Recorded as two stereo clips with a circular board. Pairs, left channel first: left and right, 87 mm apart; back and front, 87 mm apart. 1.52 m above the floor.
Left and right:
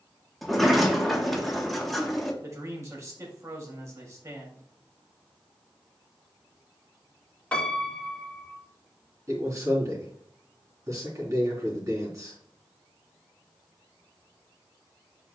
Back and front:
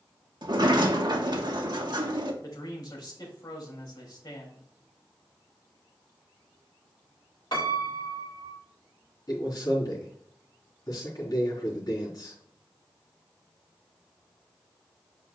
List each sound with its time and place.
0.4 s a sliding door: straight ahead, 1.0 m
2.4 s a man speaking: 140° right, 2.5 m
7.5 s a piano: 165° left, 1.9 m
9.3 s a man speaking: 140° right, 3.5 m